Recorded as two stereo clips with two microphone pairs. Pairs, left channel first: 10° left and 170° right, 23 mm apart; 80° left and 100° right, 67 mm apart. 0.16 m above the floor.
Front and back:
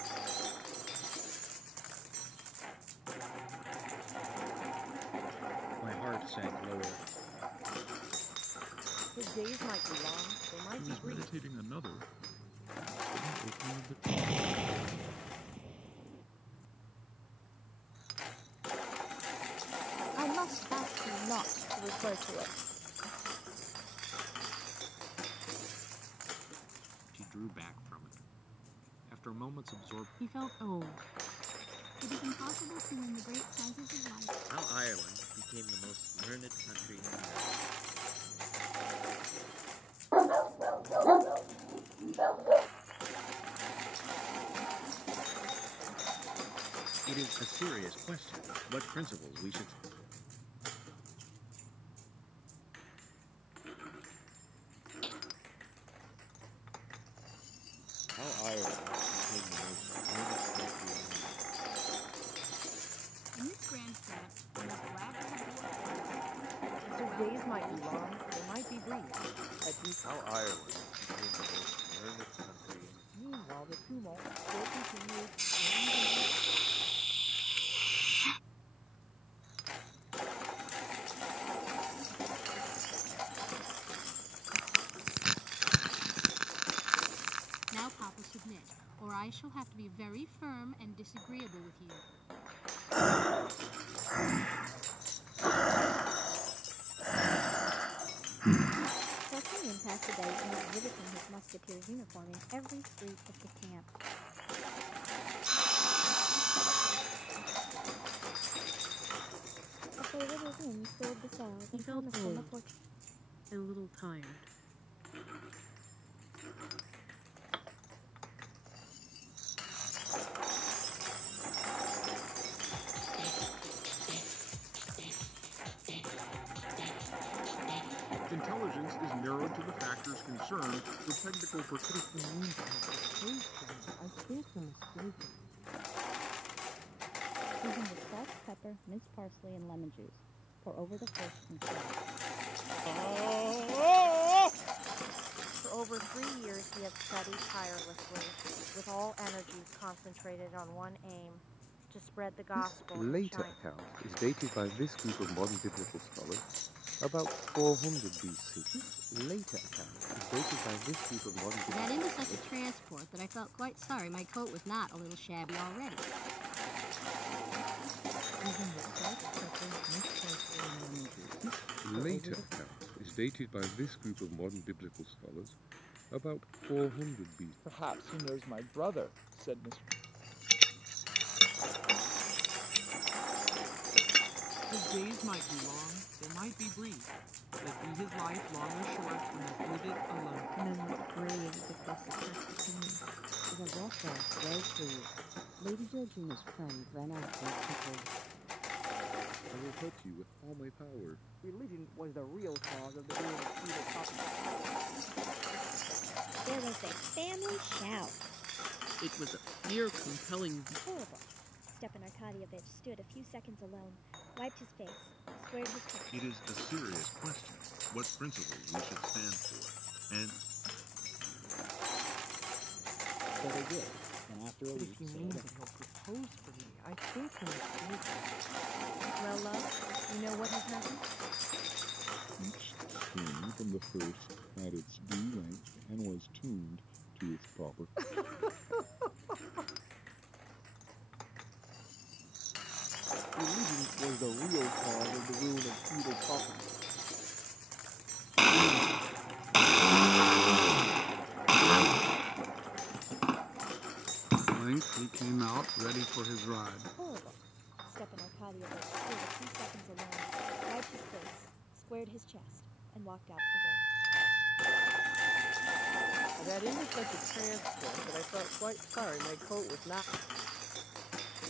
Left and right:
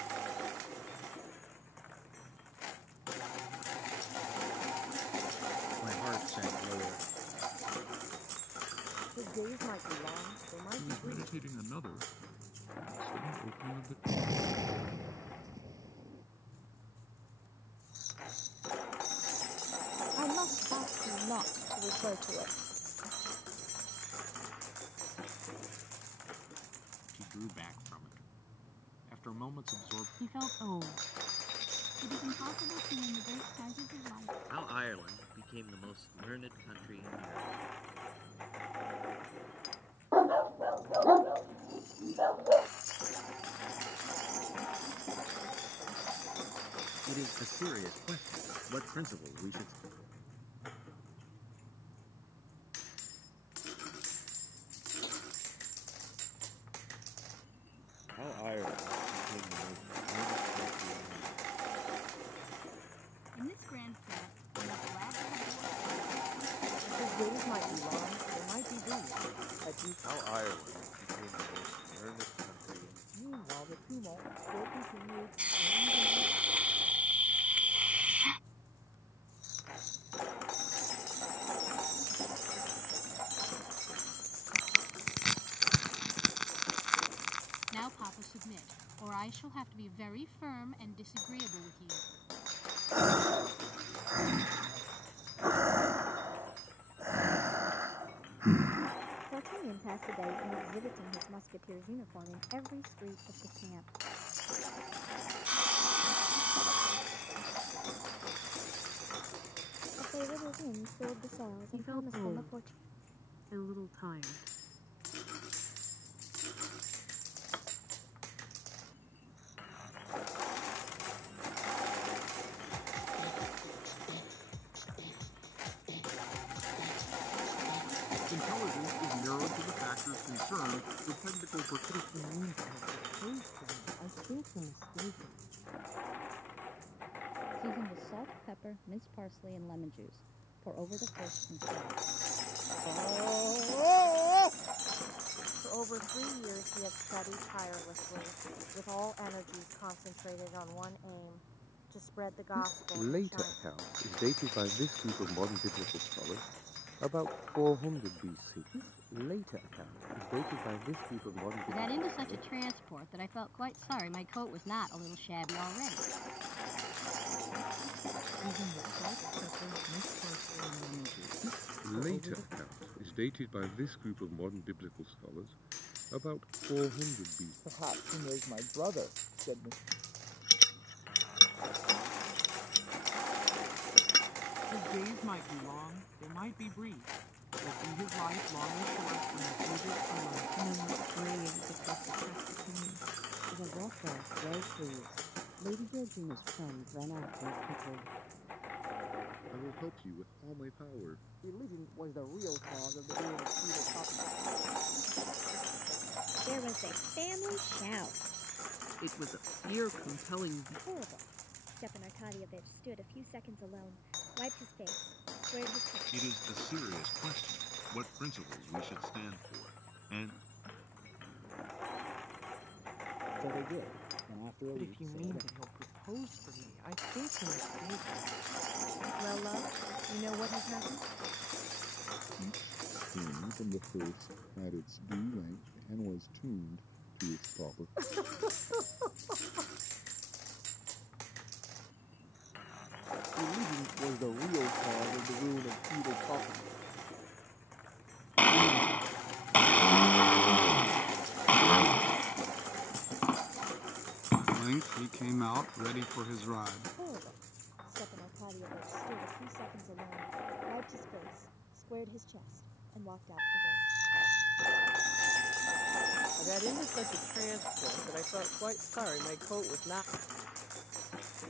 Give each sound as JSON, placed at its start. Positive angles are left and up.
{"t": 5.8, "sound": "a man speaking", "azimuth_deg": -15}
{"t": 9.2, "sound": "a woman speaking", "azimuth_deg": 105}
{"t": 10.8, "sound": "a man speaking", "azimuth_deg": 135}
{"t": 14.1, "sound": "an explosion", "azimuth_deg": -125}
{"t": 20.1, "sound": "a woman speaking", "azimuth_deg": -80}
{"t": 27.1, "sound": "a man speaking", "azimuth_deg": 110}
{"t": 30.2, "sound": "a woman speaking", "azimuth_deg": -100}
{"t": 32.0, "sound": "a woman speaking", "azimuth_deg": -105}
{"t": 34.5, "sound": "a man speaking", "azimuth_deg": 175}
{"t": 40.1, "sound": "a dog barking", "azimuth_deg": -160}
{"t": 47.1, "sound": "a man speaking", "azimuth_deg": -120}
{"t": 55.0, "sound": "a gunshot", "azimuth_deg": 60}
{"t": 58.2, "sound": "a man speaking", "azimuth_deg": -55}
{"t": 63.4, "sound": "a woman speaking", "azimuth_deg": 60}
{"t": 67.0, "sound": "a woman speaking", "azimuth_deg": 40}
{"t": 70.0, "sound": "a man speaking", "azimuth_deg": -175}
{"t": 73.1, "sound": "a man speaking", "azimuth_deg": 25}
{"t": 75.4, "sound": "a hiss", "azimuth_deg": -55}
{"t": 84.5, "sound": "crushing", "azimuth_deg": 160}
{"t": 87.7, "sound": "a woman speaking", "azimuth_deg": 145}
{"t": 92.9, "sound": "a gasp", "azimuth_deg": -50}
{"t": 99.3, "sound": "a woman speaking", "azimuth_deg": -45}
{"t": 105.5, "sound": "sawing", "azimuth_deg": -150}
{"t": 110.0, "sound": "a woman speaking", "azimuth_deg": 155}
{"t": 111.7, "sound": "a woman speaking", "azimuth_deg": -130}
{"t": 117.5, "sound": "dishes clattering", "azimuth_deg": 140}
{"t": 122.7, "sound": "a snare drum", "azimuth_deg": 85}
{"t": 128.3, "sound": "a man speaking", "azimuth_deg": 125}
{"t": 131.9, "sound": "a woman speaking", "azimuth_deg": 25}
{"t": 137.6, "sound": "a woman speaking", "azimuth_deg": -5}
{"t": 142.9, "sound": "a scream", "azimuth_deg": 60}
{"t": 145.6, "sound": "a woman speaking", "azimuth_deg": 65}
{"t": 152.6, "sound": "a man speaking", "azimuth_deg": -40}
{"t": 158.7, "sound": "a man speaking", "azimuth_deg": -45}
{"t": 161.7, "sound": "a woman speaking", "azimuth_deg": 60}
{"t": 168.4, "sound": "a woman speaking", "azimuth_deg": -20}
{"t": 171.4, "sound": "a man speaking", "azimuth_deg": -35}
{"t": 177.7, "sound": "a woman speaking", "azimuth_deg": -90}
{"t": 179.9, "sound": "a rattle", "azimuth_deg": 75}
{"t": 184.7, "sound": "a woman speaking", "azimuth_deg": 110}
{"t": 190.6, "sound": "a woman speaking", "azimuth_deg": 10}
{"t": 193.5, "sound": "a woman speaking", "azimuth_deg": -145}
{"t": 199.5, "sound": "a man speaking", "azimuth_deg": 5}
{"t": 201.4, "sound": "a man speaking", "azimuth_deg": 55}
{"t": 206.5, "sound": "a woman speaking", "azimuth_deg": 140}
{"t": 209.0, "sound": "a woman speaking", "azimuth_deg": 65}
{"t": 210.9, "sound": "a woman speaking", "azimuth_deg": -35}
{"t": 216.1, "sound": "a man speaking", "azimuth_deg": -5}
{"t": 223.4, "sound": "a man speaking", "azimuth_deg": -65}
{"t": 224.8, "sound": "a woman speaking", "azimuth_deg": -15}
{"t": 229.2, "sound": "a woman speaking", "azimuth_deg": -35}
{"t": 232.4, "sound": "a man speaking", "azimuth_deg": 50}
{"t": 238.0, "sound": "a giggle", "azimuth_deg": -45}
{"t": 243.4, "sound": "a man speaking", "azimuth_deg": 20}
{"t": 248.4, "sound": "a blender", "azimuth_deg": 115}
{"t": 254.4, "sound": "a man speaking", "azimuth_deg": 165}
{"t": 257.0, "sound": "a woman speaking", "azimuth_deg": -110}
{"t": 263.4, "sound": "a trumpet", "azimuth_deg": -160}
{"t": 266.4, "sound": "a woman speaking", "azimuth_deg": -10}
{"t": 270.1, "sound": "a thud", "azimuth_deg": 130}